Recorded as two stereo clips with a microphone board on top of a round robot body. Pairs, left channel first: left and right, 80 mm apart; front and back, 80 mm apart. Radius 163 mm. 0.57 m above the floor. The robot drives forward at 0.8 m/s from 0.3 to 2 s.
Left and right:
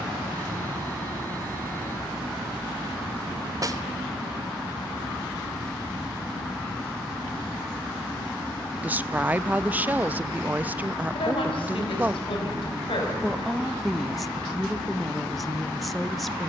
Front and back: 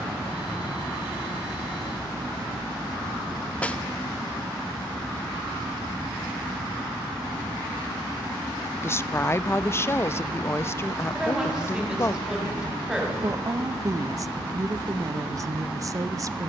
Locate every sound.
3.6 s a snare drum: 65° right, 1.3 m
8.8 s a woman speaking: 35° right, 0.7 m
11.1 s a woman speaking: 100° left, 4.5 m
13.2 s a woman speaking: straight behind, 1.1 m